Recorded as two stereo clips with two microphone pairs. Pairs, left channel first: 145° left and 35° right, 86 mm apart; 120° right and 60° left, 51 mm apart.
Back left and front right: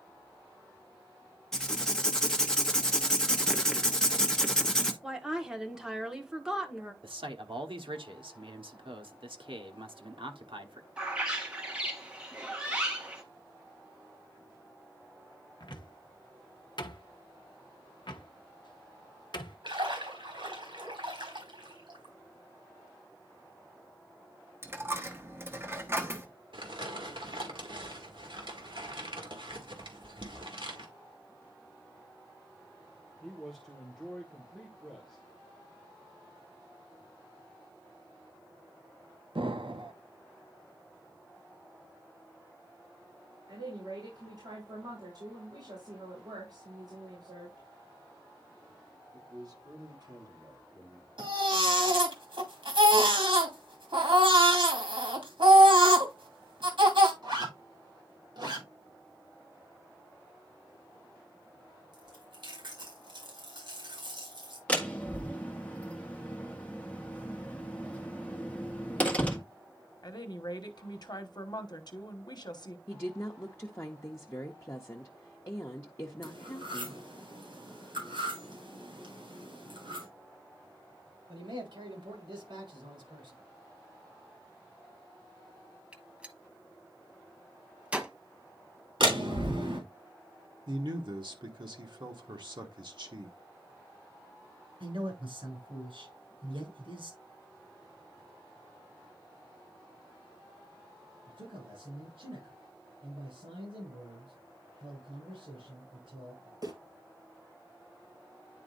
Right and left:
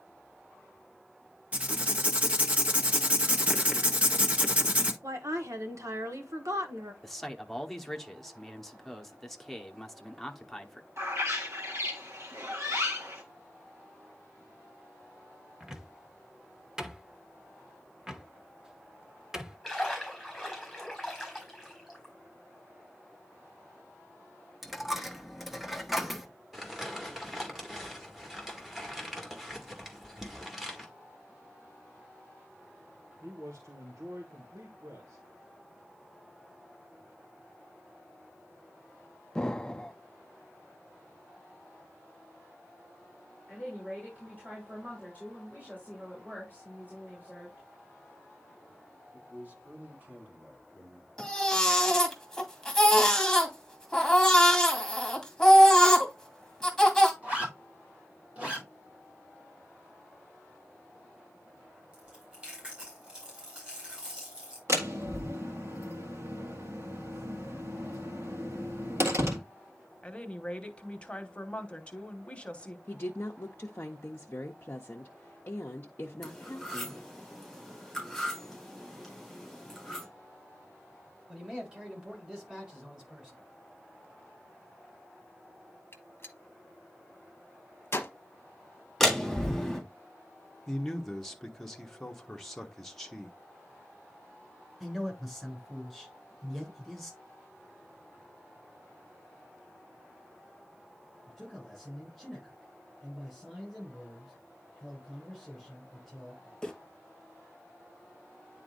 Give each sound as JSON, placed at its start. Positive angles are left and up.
{"t": 1.5, "sound": "writing", "azimuth_deg": 70, "distance_m": 1.1}
{"t": 5.0, "sound": "a woman speaking", "azimuth_deg": 50, "distance_m": 1.4}
{"t": 7.0, "sound": "a man speaking", "azimuth_deg": -35, "distance_m": 1.2}
{"t": 11.0, "sound": "a bird", "azimuth_deg": 40, "distance_m": 1.7}
{"t": 15.6, "sound": "a cupboard door", "azimuth_deg": 135, "distance_m": 0.9}
{"t": 19.6, "sound": "a splash", "azimuth_deg": -25, "distance_m": 4.0}
{"t": 24.6, "sound": "a dropped coin", "azimuth_deg": -25, "distance_m": 1.1}
{"t": 26.5, "sound": "crumpling", "azimuth_deg": -25, "distance_m": 2.0}
{"t": 33.2, "sound": "a man speaking", "azimuth_deg": 55, "distance_m": 1.5}
{"t": 39.4, "sound": "an explosion", "azimuth_deg": -45, "distance_m": 0.5}
{"t": 43.5, "sound": "a woman speaking", "azimuth_deg": 0, "distance_m": 5.0}
{"t": 49.1, "sound": "a man speaking", "azimuth_deg": 0, "distance_m": 3.5}
{"t": 51.2, "sound": "a baby crying", "azimuth_deg": -40, "distance_m": 2.0}
{"t": 57.2, "sound": "a zipper", "azimuth_deg": -5, "distance_m": 5.0}
{"t": 61.9, "sound": "chewing", "azimuth_deg": -10, "distance_m": 5.0}
{"t": 64.7, "sound": "a door slam", "azimuth_deg": 70, "distance_m": 1.6}
{"t": 70.0, "sound": "a woman speaking", "azimuth_deg": 175, "distance_m": 1.1}
{"t": 72.9, "sound": "a woman speaking", "azimuth_deg": -160, "distance_m": 0.7}
{"t": 76.2, "sound": "cutlery clinking", "azimuth_deg": -25, "distance_m": 4.0}
{"t": 81.3, "sound": "a man speaking", "azimuth_deg": -15, "distance_m": 5.5}
{"t": 85.9, "sound": "a gunshot", "azimuth_deg": -110, "distance_m": 1.0}
{"t": 89.0, "sound": "a door slam", "azimuth_deg": -30, "distance_m": 3.0}
{"t": 90.7, "sound": "a man speaking", "azimuth_deg": -35, "distance_m": 1.1}
{"t": 94.8, "sound": "a man speaking", "azimuth_deg": -25, "distance_m": 7.0}
{"t": 101.3, "sound": "a man speaking", "azimuth_deg": -30, "distance_m": 6.0}
{"t": 106.6, "sound": "footsteps", "azimuth_deg": -40, "distance_m": 2.5}